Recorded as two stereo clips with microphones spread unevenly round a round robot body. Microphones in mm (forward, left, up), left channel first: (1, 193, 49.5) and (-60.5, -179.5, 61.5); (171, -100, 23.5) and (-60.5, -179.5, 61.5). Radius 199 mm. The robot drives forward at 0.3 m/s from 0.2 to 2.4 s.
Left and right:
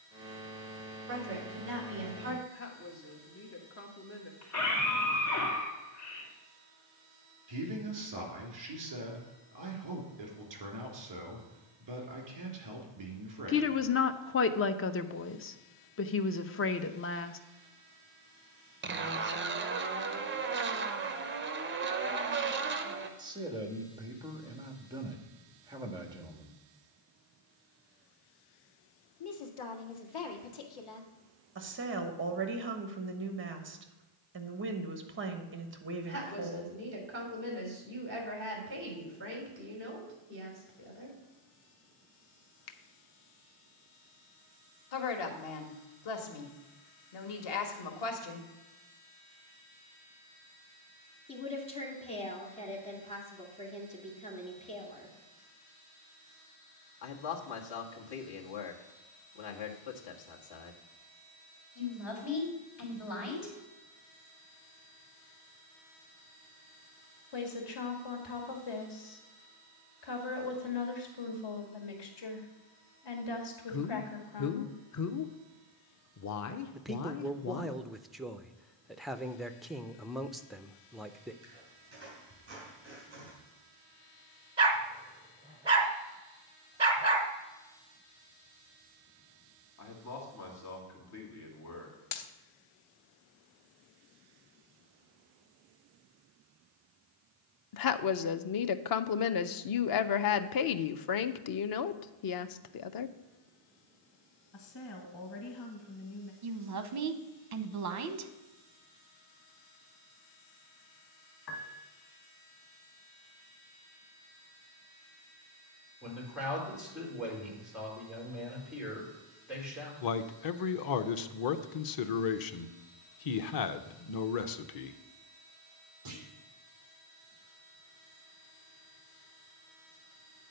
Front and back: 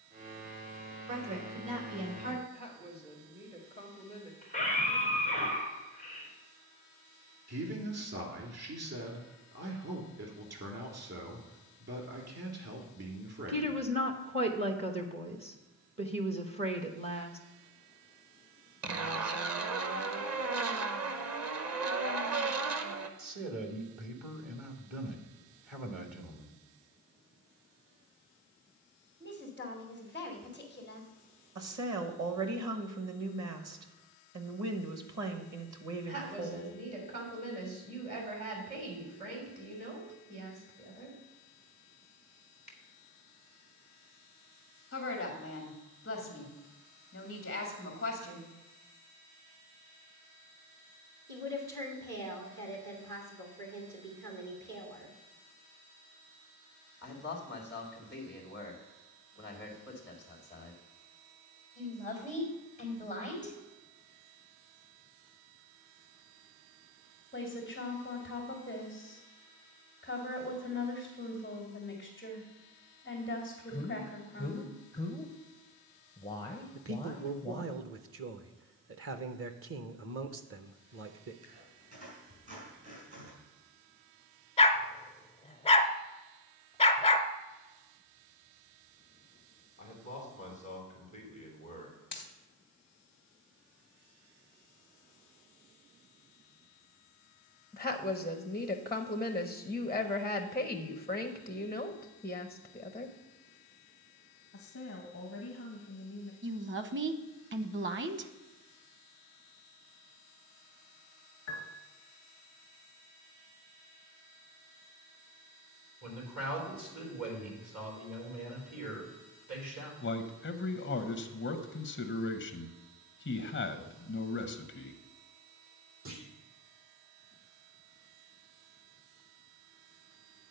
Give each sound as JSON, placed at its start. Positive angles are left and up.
{"t": 1.1, "sound": "a woman speaking", "azimuth_deg": -155, "distance_m": 3.5}
{"t": 2.5, "sound": "a woman speaking", "azimuth_deg": 135, "distance_m": 1.8}
{"t": 4.4, "sound": "a scream", "azimuth_deg": 125, "distance_m": 3.0}
{"t": 7.5, "sound": "a man speaking", "azimuth_deg": -140, "distance_m": 3.5}
{"t": 13.5, "sound": "a woman speaking", "azimuth_deg": 140, "distance_m": 0.7}
{"t": 18.8, "sound": "a zipper", "azimuth_deg": -160, "distance_m": 0.9}
{"t": 23.2, "sound": "a man speaking", "azimuth_deg": 180, "distance_m": 1.4}
{"t": 29.2, "sound": "a woman speaking", "azimuth_deg": 105, "distance_m": 1.8}
{"t": 31.6, "sound": "a woman speaking", "azimuth_deg": -155, "distance_m": 1.4}
{"t": 36.0, "sound": "a woman speaking", "azimuth_deg": -160, "distance_m": 4.0}
{"t": 42.7, "sound": "a finger snap", "azimuth_deg": 130, "distance_m": 0.7}
{"t": 44.9, "sound": "a woman speaking", "azimuth_deg": 75, "distance_m": 1.6}
{"t": 51.3, "sound": "a woman speaking", "azimuth_deg": 155, "distance_m": 2.5}
{"t": 57.0, "sound": "a man speaking", "azimuth_deg": 105, "distance_m": 1.6}
{"t": 61.8, "sound": "a woman speaking", "azimuth_deg": 130, "distance_m": 3.5}
{"t": 67.3, "sound": "a woman speaking", "azimuth_deg": 95, "distance_m": 1.9}
{"t": 73.7, "sound": "a man speaking", "azimuth_deg": 80, "distance_m": 0.7}
{"t": 76.7, "sound": "a man speaking", "azimuth_deg": 170, "distance_m": 0.5}
{"t": 81.4, "sound": "a squeak", "azimuth_deg": -155, "distance_m": 4.5}
{"t": 84.6, "sound": "a dog barking", "azimuth_deg": -45, "distance_m": 0.7}
{"t": 89.8, "sound": "a man speaking", "azimuth_deg": 130, "distance_m": 2.0}
{"t": 92.1, "sound": "a dropped coin", "azimuth_deg": 95, "distance_m": 0.9}
{"t": 97.7, "sound": "a woman speaking", "azimuth_deg": 90, "distance_m": 0.6}
{"t": 104.5, "sound": "a woman speaking", "azimuth_deg": 40, "distance_m": 1.6}
{"t": 106.4, "sound": "a woman speaking", "azimuth_deg": -125, "distance_m": 1.0}
{"t": 111.5, "sound": "a piano", "azimuth_deg": 30, "distance_m": 1.1}
{"t": 116.0, "sound": "a man speaking", "azimuth_deg": 175, "distance_m": 4.0}
{"t": 120.0, "sound": "a man speaking", "azimuth_deg": 55, "distance_m": 0.6}
{"t": 126.0, "sound": "a clunk", "azimuth_deg": -130, "distance_m": 3.5}